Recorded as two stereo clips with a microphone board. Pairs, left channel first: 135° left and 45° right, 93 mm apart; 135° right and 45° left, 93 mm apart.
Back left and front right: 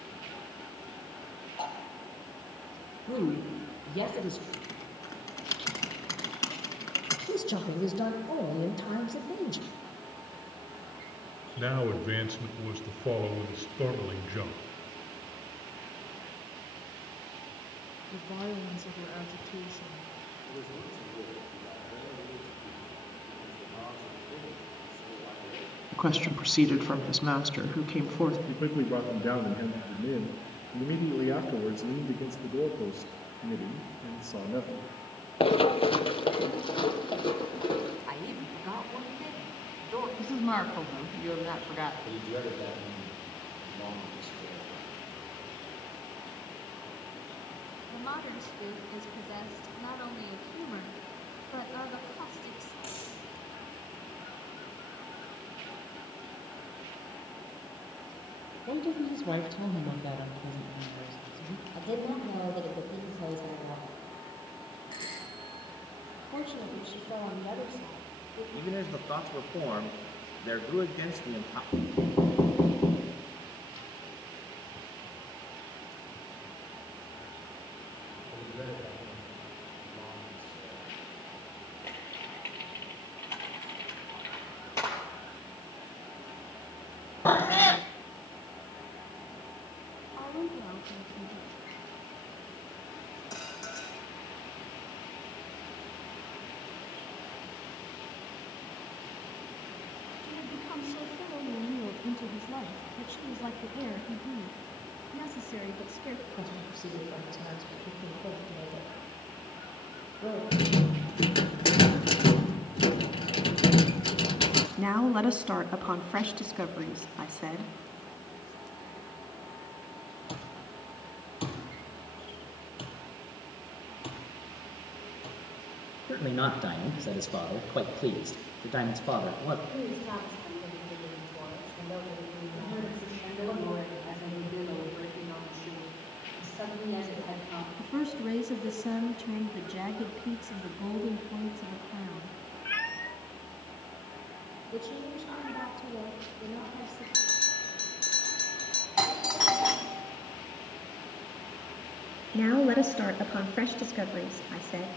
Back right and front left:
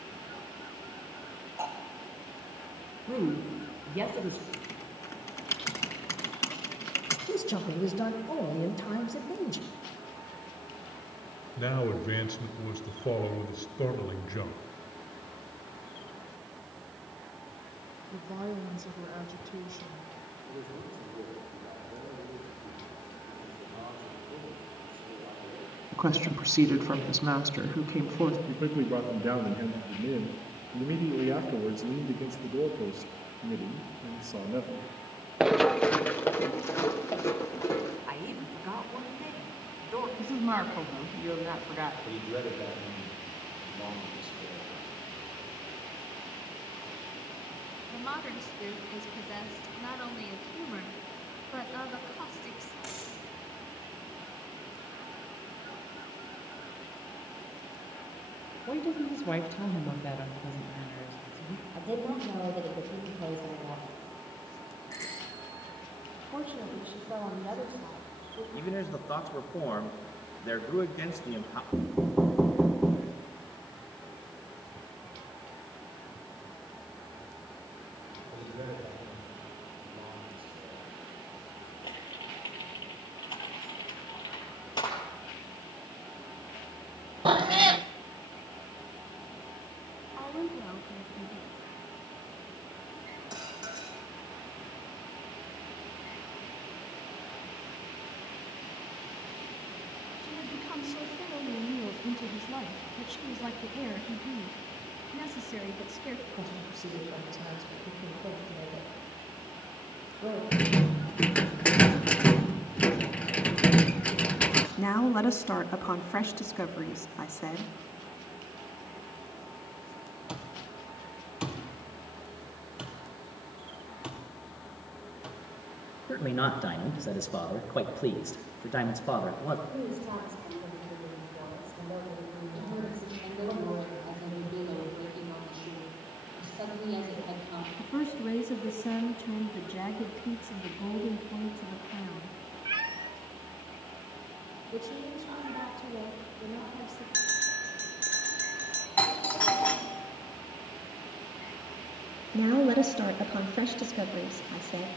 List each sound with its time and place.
1.6 s cutlery clinking: 105° left, 3 m
3.1 s a woman speaking: 115° left, 4 m
4.5 s writing: straight behind, 2.5 m
7.3 s a man speaking: 175° left, 3.5 m
11.6 s a man speaking: 115° right, 2 m
18.1 s a woman speaking: 80° left, 2 m
20.5 s a man speaking: 70° left, 8.5 m
25.9 s a woman speaking: 45° left, 1.3 m
28.5 s a man speaking: 85° left, 2.5 m
35.4 s running footsteps: 125° left, 0.7 m; by 38.0 s 170° left, 4 m
38.1 s a woman speaking: 20° left, 1.7 m
40.2 s a woman speaking: 70° left, 1.6 m
42.0 s a man speaking: 125° left, 7 m
47.9 s a woman speaking: 145° left, 1.7 m
52.8 s a dropped coin: 135° left, 6.5 m
58.7 s a woman speaking: 160° left, 3 m
61.7 s a woman speaking: 120° left, 6.5 m
64.9 s a bicycle bell: 175° left, 9 m
66.3 s a woman speaking: 120° left, 5 m
68.5 s a man speaking: straight behind, 2 m
71.7 s knocking: 140° left, 1.0 m
78.3 s a man speaking: 60° left, 8 m
81.8 s typing on a keyboard: 165° right, 4.5 m
87.2 s a cat meowing: 70° left, 0.7 m
90.2 s a woman speaking: 135° left, 1.3 m
93.3 s dishes clattering: 85° left, 5.5 m
100.2 s a woman speaking: 130° left, 1.7 m
106.3 s a woman speaking: 95° left, 10 m
110.5 s a rattle: 150° left, 0.7 m
114.8 s a woman speaking: 110° right, 1.1 m
120.3 s an alarm clock: 125° left, 3 m
126.1 s a man speaking: 175° left, 2.5 m
129.7 s a woman speaking: 60° left, 10 m
132.5 s a woman speaking: 70° left, 8 m
137.8 s a woman speaking: 130° right, 1.2 m
142.7 s a cat meowing: 70° left, 0.6 m
144.7 s a woman speaking: 90° left, 4.5 m
147.1 s a bell: 110° left, 0.7 m
149.0 s a doorbell: 105° right, 2 m
152.3 s a woman speaking: 65° left, 2.5 m